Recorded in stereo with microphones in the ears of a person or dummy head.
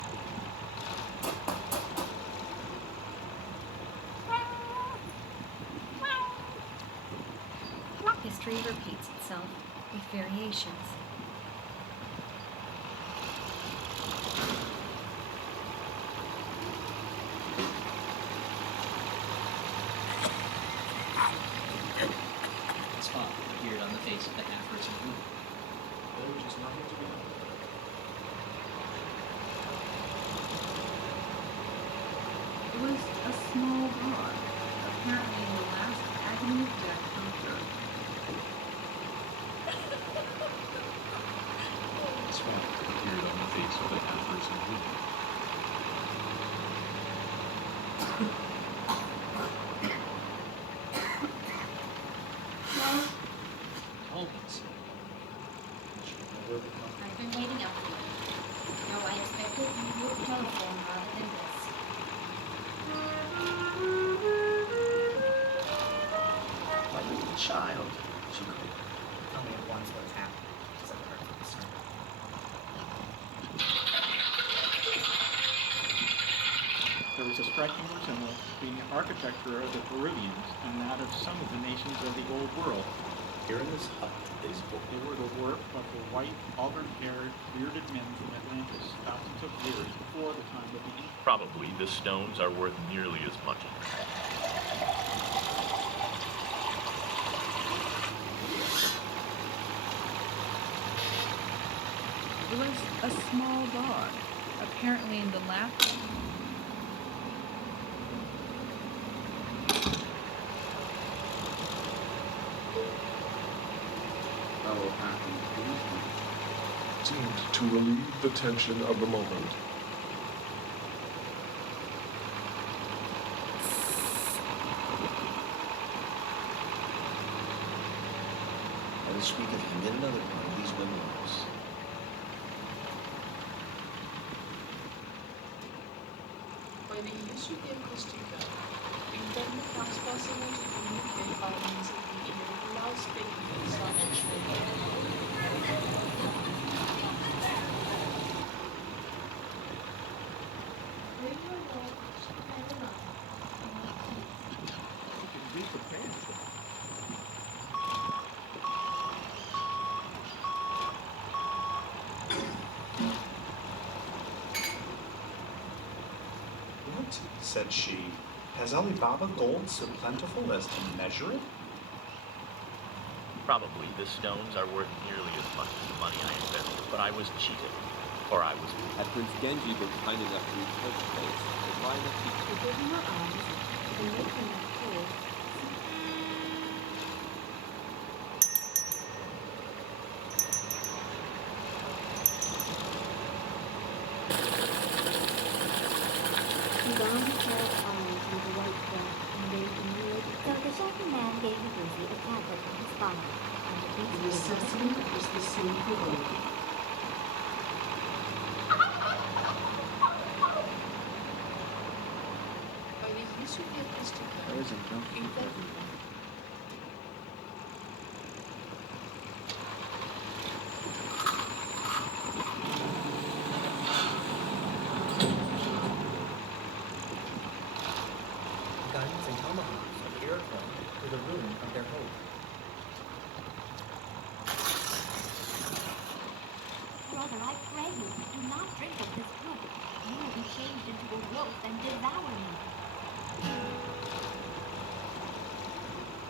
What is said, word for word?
History repeats itself with variations. A spot appeared on the face of the half-risen moon. There was just nothing to be done. It was a small dog, apparently in the last agony of death from Earth. A spot appeared on the face of the half-risen moon. Always. I've been waiting up for you. No, I expected you would telephone rather than this. My little child, she called. Tell me at once what's happened. She's a perfect concern. There was a striking resemblance between the architecture of the Peruvians and that of some of the nations of the Old World. Here in this hut, they spoke. They were the work of the white, auburn-haired, bearded men from Atlantis, thousands of years before the time of the Incas. Probably the stones are worth nearly as much. It was a small dog, apparently in the lap. Seemed to relieve the tension of the moment. I will speak of him in another part of these memoirs. By the use of the acoustica, we then becomes possible to communicate by means of the ear, loudspeaking such What? Said she. Has Alibaba gold so plentiful as to measure it? Probably the stones are worth nearly as much as the money I invested, but I was cheated. Or I was... Had Prince Genji been kind enough to return the place, and line up the... To give him her arms, and make him cold. He bound his child's arms with a white cloth, and gave him wood. So the shepherd man gave Lucy a tablet from his father, and the piece of necessity was the same for both. There isn't nothing for everyone. Guns and tomahawks appear at home to the ruin of their hope. Brother, I pray you, do not drink of this brook. You will be changed into a wolf and devour me.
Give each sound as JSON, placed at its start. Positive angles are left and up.
{"t": 1.2, "sound": "running footsteps", "side_deg": 0, "distance_m": 3.5}
{"t": 4.3, "sound": "a cat meowing", "side_deg": 10, "distance_m": 1.5}
{"t": 8.2, "sound": "a woman speaking", "side_deg": -5, "distance_m": 3.0}
{"t": 14.3, "sound": "an explosion", "side_deg": -20, "distance_m": 7.5}
{"t": 17.6, "sound": "a snare drum", "side_deg": -15, "distance_m": 7.5}
{"t": 20.1, "sound": "a cough", "side_deg": 70, "distance_m": 0.7}
{"t": 23.0, "sound": "a man speaking", "side_deg": -40, "distance_m": 7.0}
{"t": 26.1, "sound": "a man speaking", "side_deg": -35, "distance_m": 7.5}
{"t": 32.7, "sound": "a woman speaking", "side_deg": -25, "distance_m": 7.5}
{"t": 39.7, "sound": "a giggle", "side_deg": 30, "distance_m": 3.5}
{"t": 42.3, "sound": "a man speaking", "side_deg": 55, "distance_m": 1.4}
{"t": 48.0, "sound": "throat clearing", "side_deg": -15, "distance_m": 6.5}
{"t": 53.9, "sound": "a man speaking", "side_deg": -35, "distance_m": 6.0}
{"t": 57.0, "sound": "a woman speaking", "side_deg": -40, "distance_m": 9.5}
{"t": 62.8, "sound": "a flute", "side_deg": -40, "distance_m": 7.5}
{"t": 66.9, "sound": "a man speaking", "side_deg": -5, "distance_m": 4.0}
{"t": 69.3, "sound": "a man speaking", "side_deg": -10, "distance_m": 5.5}
{"t": 73.6, "sound": "typing on a keyboard", "side_deg": -35, "distance_m": 8.5}
{"t": 77.2, "sound": "a man speaking", "side_deg": -20, "distance_m": 1.8}
{"t": 83.5, "sound": "a man speaking", "side_deg": -5, "distance_m": 3.5}
{"t": 84.9, "sound": "a man speaking", "side_deg": -30, "distance_m": 3.0}
{"t": 91.3, "sound": "a man speaking", "side_deg": -35, "distance_m": 1.1}
{"t": 93.8, "sound": "a running tap", "side_deg": 5, "distance_m": 1.8}
{"t": 98.2, "sound": "a zipper", "side_deg": -20, "distance_m": 5.5}
{"t": 101.0, "sound": "a buzzer", "side_deg": -10, "distance_m": 7.5}
{"t": 102.5, "sound": "a woman speaking", "side_deg": -45, "distance_m": 0.8}
{"t": 105.8, "sound": "a door slam", "side_deg": 0, "distance_m": 8.0}
{"t": 112.8, "sound": "a cowbell", "side_deg": -35, "distance_m": 2.0}
{"t": 114.5, "sound": "a man speaking", "side_deg": -30, "distance_m": 8.0}
{"t": 117.0, "sound": "a man speaking", "side_deg": -20, "distance_m": 2.5}
{"t": 123.6, "sound": "a hiss", "side_deg": -65, "distance_m": 2.0}
{"t": 129.0, "sound": "a man speaking", "side_deg": -75, "distance_m": 3.5}
{"t": 136.9, "sound": "a woman speaking", "side_deg": 0, "distance_m": 7.0}
{"t": 143.4, "sound": "laughter", "side_deg": 55, "distance_m": 4.0}
{"t": 151.0, "sound": "a woman speaking", "side_deg": -50, "distance_m": 9.0}
{"t": 155.2, "sound": "a man speaking", "side_deg": 60, "distance_m": 0.7}
{"t": 157.7, "sound": "an alarm", "side_deg": -5, "distance_m": 8.5}
{"t": 162.3, "sound": "a toilet flushing", "side_deg": 50, "distance_m": 4.0}
{"t": 164.5, "sound": "a clink", "side_deg": 0, "distance_m": 8.0}
{"t": 166.8, "sound": "a man speaking", "side_deg": 35, "distance_m": 4.5}
{"t": 173.5, "sound": "a man speaking", "side_deg": -20, "distance_m": 0.7}
{"t": 179.0, "sound": "a man speaking", "side_deg": 30, "distance_m": 0.7}
{"t": 182.5, "sound": "a woman speaking", "side_deg": -40, "distance_m": 0.9}
{"t": 185.8, "sound": "a violin", "side_deg": -50, "distance_m": 5.0}
{"t": 188.4, "sound": "a doorbell", "side_deg": -50, "distance_m": 1.1}
{"t": 194.3, "sound": "boiling", "side_deg": -55, "distance_m": 0.8}
{"t": 196.8, "sound": "a woman speaking", "side_deg": 30, "distance_m": 1.9}
{"t": 200.4, "sound": "a woman speaking", "side_deg": -45, "distance_m": 0.9}
{"t": 204.1, "sound": "a woman speaking", "side_deg": -55, "distance_m": 9.0}
{"t": 208.7, "sound": "a bird", "side_deg": 70, "distance_m": 1.2}
{"t": 213.0, "sound": "a woman speaking", "side_deg": 50, "distance_m": 1.7}
{"t": 214.5, "sound": "a man speaking", "side_deg": 20, "distance_m": 1.0}
{"t": 221.1, "sound": "chewing", "side_deg": 5, "distance_m": 6.0}
{"t": 222.6, "sound": "a sliding door", "side_deg": -35, "distance_m": 1.0}
{"t": 228.8, "sound": "a man speaking", "side_deg": -40, "distance_m": 2.5}
{"t": 234.4, "sound": "tearing paper", "side_deg": -70, "distance_m": 2.0}
{"t": 237.1, "sound": "a woman speaking", "side_deg": -40, "distance_m": 2.0}
{"t": 243.4, "sound": "a guitar", "side_deg": -35, "distance_m": 7.5}